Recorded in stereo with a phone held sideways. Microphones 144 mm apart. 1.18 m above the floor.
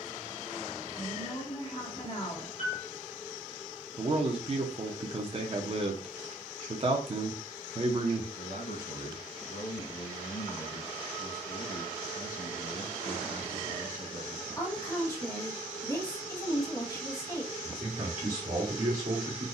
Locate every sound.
0.9 s a woman speaking: 50° left (ahead or behind), 1.6 m
2.6 s a piano: 50° left (ahead or behind), 1.6 m
4.0 s a man speaking: 40° right (ahead or behind), 0.5 m
8.4 s a man speaking: 80° left, 1.2 m
14.6 s a woman speaking: 20° left (ahead or behind), 1.3 m
17.6 s a man speaking: 80° right, 1.3 m